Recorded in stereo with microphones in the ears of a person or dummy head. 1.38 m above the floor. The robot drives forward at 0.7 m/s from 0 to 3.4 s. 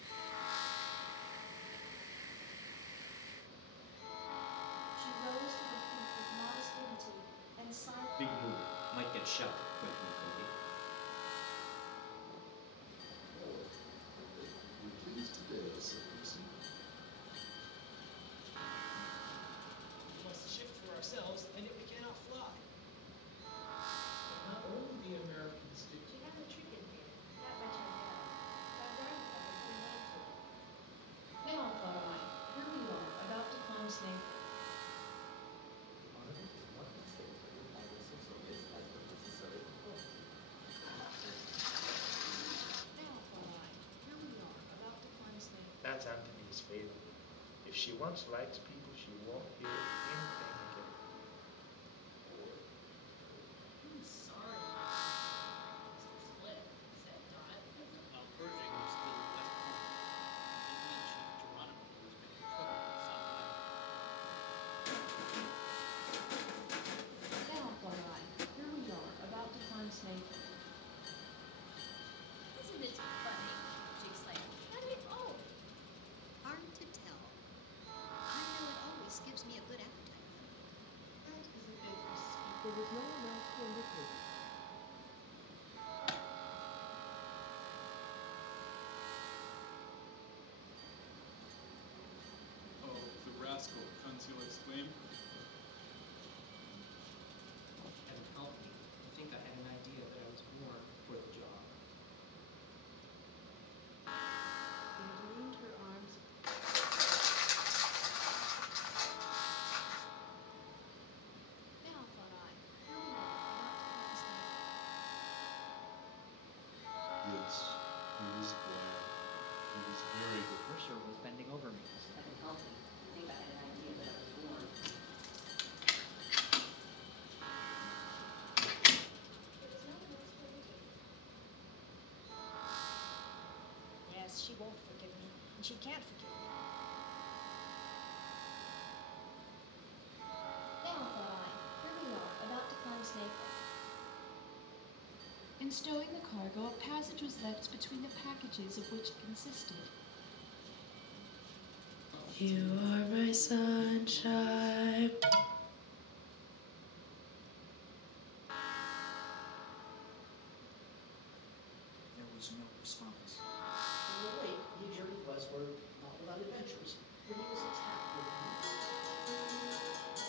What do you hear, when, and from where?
5.0 s a woman speaking: 25° right (ahead or behind), 2.5 m
8.2 s a man speaking: 70° left (ahead or behind), 1.2 m
13.3 s a man speaking: 20° left (ahead or behind), 4.5 m
14.8 s a man speaking: 70° right (ahead or behind), 1.9 m
20.1 s a man speaking: 60° left (ahead or behind), 1.6 m
24.3 s a woman speaking: 75° left (ahead or behind), 2.5 m
26.1 s a woman speaking: 5° left (ahead or behind), 4 m
31.4 s a woman speaking: 35° left (ahead or behind), 2.5 m
36.0 s a man speaking: 5° left (ahead or behind), 3.5 m
40.8 s a toilet flushing: 85° left, 0.6 m
43.0 s a woman speaking: 65° right (ahead or behind), 0.9 m
45.8 s a man speaking: 45° left (ahead or behind), 0.9 m
52.2 s a man speaking: 55° left (ahead or behind), 4 m
53.8 s a woman speaking: 60° left (ahead or behind), 4 m
58.1 s a man speaking: 70° left (ahead or behind), 1.0 m
64.8 s a rattle: 60° left (ahead or behind), 0.6 m
67.5 s a woman speaking: 20° right (ahead or behind), 1.2 m
72.6 s a woman speaking: 55° left (ahead or behind), 1.2 m
74.3 s a clap: 40° right (ahead or behind), 1.3 m
76.4 s a woman speaking: 60° left (ahead or behind), 0.8 m
81.2 s a woman speaking: 65° left (ahead or behind), 3 m
82.6 s a woman speaking: 25° left (ahead or behind), 0.5 m
86.1 s a clap: 25° left (ahead or behind), 0.7 m
92.8 s a man speaking: 80° left, 1.4 m
98.1 s a woman speaking: 50° left (ahead or behind), 2 m
105.0 s a woman speaking: 10° right (ahead or behind), 1.0 m
106.4 s crushing: 75° left (ahead or behind), 0.7 m
111.8 s a woman speaking: 85° left, 1.0 m
117.2 s a man speaking: 85° right, 1.2 m
120.7 s a man speaking: 10° right (ahead or behind), 0.5 m
122.2 s a woman speaking: 15° right (ahead or behind), 2.5 m
124.8 s keys jangling: 60° left (ahead or behind), 0.7 m
129.6 s a woman speaking: 40° left (ahead or behind), 3 m
134.1 s a woman speaking: 25° left (ahead or behind), 0.8 m
140.8 s a woman speaking: 25° left (ahead or behind), 2 m
145.6 s a woman speaking: 25° left (ahead or behind), 1.0 m
152.1 s singing: 60° left (ahead or behind), 0.8 m
155.2 s an alarm: 80° right, 0.6 m
162.1 s a man speaking: 30° left (ahead or behind), 1.0 m
164.1 s a man speaking: 10° left (ahead or behind), 3 m
168.6 s a guitar: 30° left (ahead or behind), 1.2 m